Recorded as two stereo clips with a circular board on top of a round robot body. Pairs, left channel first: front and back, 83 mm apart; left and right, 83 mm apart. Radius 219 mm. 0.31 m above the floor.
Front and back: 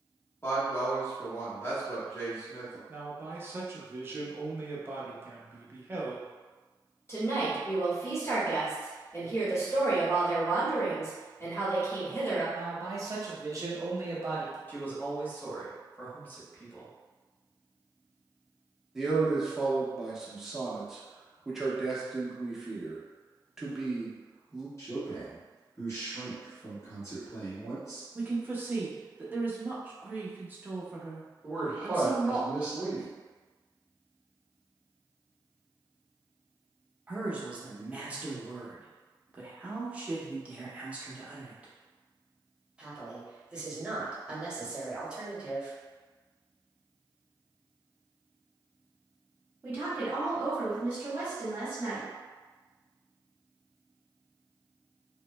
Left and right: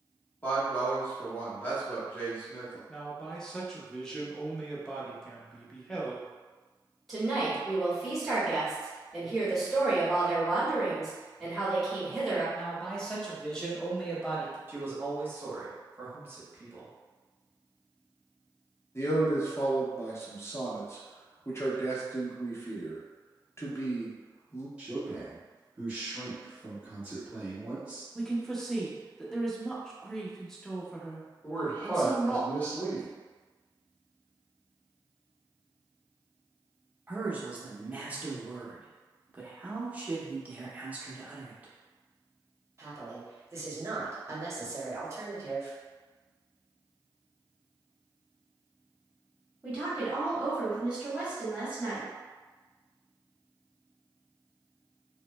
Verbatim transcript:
five dollars for one. That's what Jay Smith. Now by such a vision only a body can be beheld. Tonight we will feast our guests, and hear the story of all their wanderings, and how they came hither. Now by such a vision only a body. She was always sorry for homesick people. The ode is followed by some sonnets, which are destined, we fear, to be Chopin, who shrank from concert playing once. We can foresee that there is much grief in store for her. The word hut is misleading. Hers was the master word, but how should we dare ask her to utter it? Happily, this is not a necessary alternative. We talked it all over with Mister Weston last night.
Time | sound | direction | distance
0.4 | a man speaking | 35° left | 1.3 m
2.9 | a man speaking | 165° left | 0.9 m
7.1 | a woman speaking | straight ahead | 1.5 m
12.5 | a man speaking | 170° left | 1.1 m
14.7 | a man speaking | 50° right | 1.2 m
18.9 | a man speaking | 100° left | 0.9 m
24.8 | a man speaking | 25° right | 1.8 m
28.1 | a woman speaking | 165° left | 0.9 m
31.4 | a man speaking | 130° left | 1.4 m
37.1 | a man speaking | 130° right | 1.0 m
42.8 | a woman speaking | 110° right | 1.2 m
49.6 | a woman speaking | 145° right | 1.3 m